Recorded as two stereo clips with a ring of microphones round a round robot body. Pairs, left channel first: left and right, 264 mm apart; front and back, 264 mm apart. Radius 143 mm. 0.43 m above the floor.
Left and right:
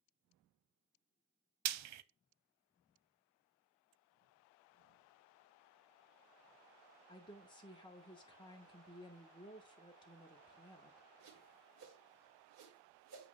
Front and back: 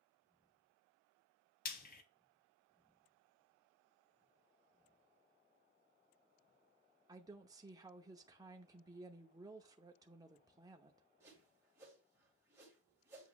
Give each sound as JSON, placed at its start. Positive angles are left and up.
{"t": 1.6, "sound": "frying", "azimuth_deg": -60, "distance_m": 0.7}
{"t": 7.1, "sound": "a woman speaking", "azimuth_deg": 130, "distance_m": 0.8}
{"t": 11.2, "sound": "a whoosh", "azimuth_deg": -100, "distance_m": 2.5}